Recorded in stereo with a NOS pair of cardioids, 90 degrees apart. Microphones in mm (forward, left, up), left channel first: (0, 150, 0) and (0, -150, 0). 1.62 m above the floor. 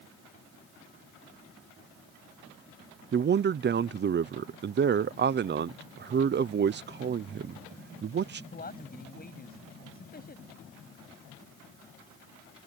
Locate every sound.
3.1 s a man speaking: 35° right
8.5 s a man speaking: 30° left